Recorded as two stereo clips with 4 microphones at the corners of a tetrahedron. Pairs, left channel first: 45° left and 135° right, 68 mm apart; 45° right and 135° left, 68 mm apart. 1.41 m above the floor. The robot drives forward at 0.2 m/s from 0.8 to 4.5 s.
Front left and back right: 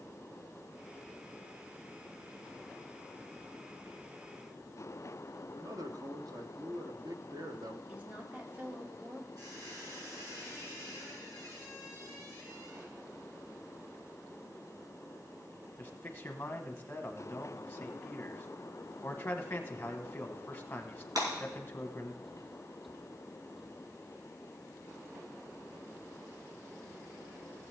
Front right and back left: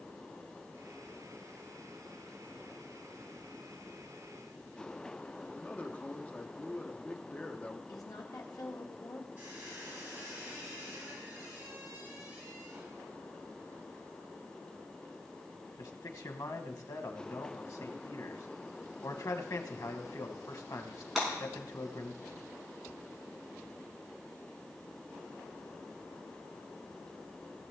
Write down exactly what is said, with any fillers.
Another cones I flew at a big bear that was... Is not that filled with wood? Just fix your mind instead on the dome of Saint Peter's, or try to fancy how you'll feel the first time you step into a green room.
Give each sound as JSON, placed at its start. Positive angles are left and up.
{"t": 5.5, "sound": "a man speaking", "azimuth_deg": -115, "distance_m": 0.9}
{"t": 7.9, "sound": "a woman speaking", "azimuth_deg": -70, "distance_m": 1.8}
{"t": 9.4, "sound": "a squeak", "azimuth_deg": -160, "distance_m": 7.0}
{"t": 15.8, "sound": "a man speaking", "azimuth_deg": -20, "distance_m": 1.2}
{"t": 21.1, "sound": "breaking glass", "azimuth_deg": -140, "distance_m": 5.0}